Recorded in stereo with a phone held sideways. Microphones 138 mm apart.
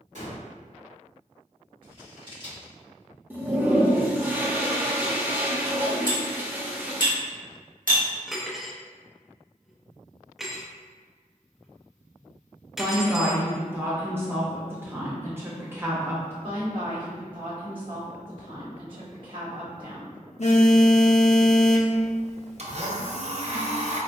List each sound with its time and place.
0.1 s a gunshot: 55° right (ahead or behind), 1.3 m
1.8 s scissors: 40° right (ahead or behind), 1.1 m
3.3 s a toilet flushing: 15° right (ahead or behind), 0.5 m
6.1 s cutlery clinking: 85° right, 0.9 m
8.3 s cutlery clinking: centre (ahead or behind), 0.6 m
12.8 s a woman speaking: 15° right (ahead or behind), 0.5 m
16.4 s a woman speaking: 40° right (ahead or behind), 1.3 m
20.4 s a phone buzzing: 55° left (ahead or behind), 0.6 m
22.6 s a blender: 50° right (ahead or behind), 0.5 m